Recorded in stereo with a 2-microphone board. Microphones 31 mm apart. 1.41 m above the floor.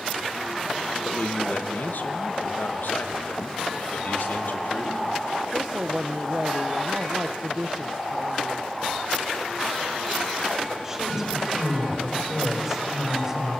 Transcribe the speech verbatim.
But will you let me answer without reciting them? If these things are true? This one wasn't ready. I don't like traditions.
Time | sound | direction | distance
1.1 | a man speaking | 55° left (ahead or behind) | 1.2 m
5.5 | a woman speaking | 35° right (ahead or behind) | 0.9 m
10.8 | a woman speaking | 15° right (ahead or behind) | 5.5 m